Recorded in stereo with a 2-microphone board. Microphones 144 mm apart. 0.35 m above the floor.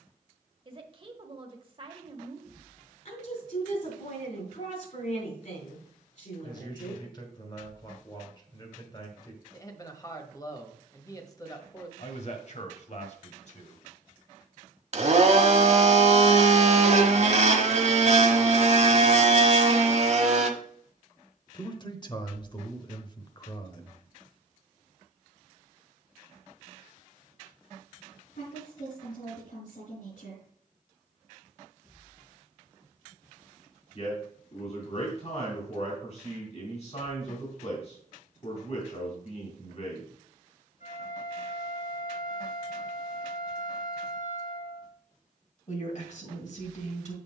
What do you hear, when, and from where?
0.7 s a woman speaking: 40° right (ahead or behind), 1.3 m
3.0 s a woman speaking: 60° left (ahead or behind), 3.5 m
6.4 s a man speaking: 30° left (ahead or behind), 2 m
9.5 s a man speaking: 25° left (ahead or behind), 1.3 m
12.0 s a man speaking: 50° left (ahead or behind), 1.4 m
14.9 s a blender: 50° right (ahead or behind), 1.1 m
21.5 s a man speaking: 30° left (ahead or behind), 1.0 m
28.3 s a woman speaking: 75° left (ahead or behind), 4 m
34.0 s a man speaking: 50° left (ahead or behind), 2.5 m
40.8 s a flute: 75° left (ahead or behind), 4.5 m
45.7 s a woman speaking: 60° left (ahead or behind), 2.5 m